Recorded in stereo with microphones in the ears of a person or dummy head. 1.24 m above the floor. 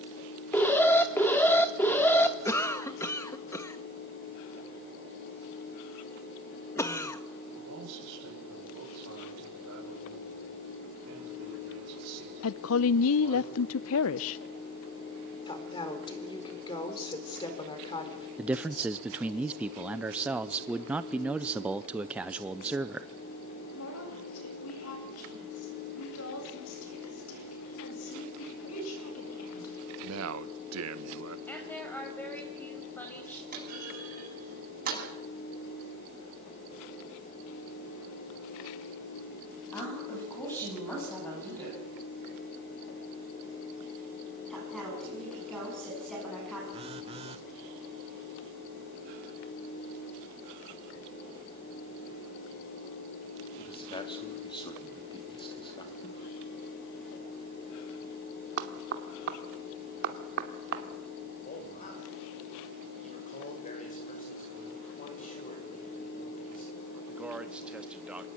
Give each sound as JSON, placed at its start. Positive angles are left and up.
{"t": 0.5, "sound": "an alarm", "side_deg": 15, "distance_m": 2.0}
{"t": 2.5, "sound": "a cough", "side_deg": 20, "distance_m": 1.3}
{"t": 7.5, "sound": "a man speaking", "side_deg": -85, "distance_m": 6.0}
{"t": 12.4, "sound": "a woman speaking", "side_deg": 75, "distance_m": 0.6}
{"t": 15.5, "sound": "a woman speaking", "side_deg": 30, "distance_m": 4.5}
{"t": 18.4, "sound": "a man speaking", "side_deg": -15, "distance_m": 0.6}
{"t": 23.7, "sound": "a woman speaking", "side_deg": 90, "distance_m": 7.5}
{"t": 30.0, "sound": "a man speaking", "side_deg": -80, "distance_m": 0.9}
{"t": 31.5, "sound": "a woman speaking", "side_deg": 5, "distance_m": 7.0}
{"t": 33.5, "sound": "a clunk", "side_deg": -50, "distance_m": 9.5}
{"t": 39.7, "sound": "a woman speaking", "side_deg": 10, "distance_m": 10.0}
{"t": 44.5, "sound": "a woman speaking", "side_deg": 0, "distance_m": 9.0}
{"t": 46.7, "sound": "a phone buzzing", "side_deg": -35, "distance_m": 1.1}
{"t": 53.6, "sound": "a man speaking", "side_deg": 25, "distance_m": 3.0}
{"t": 58.6, "sound": "knocking", "side_deg": -60, "distance_m": 2.0}
{"t": 61.5, "sound": "a man speaking", "side_deg": 40, "distance_m": 6.5}
{"t": 67.1, "sound": "a man speaking", "side_deg": -10, "distance_m": 1.6}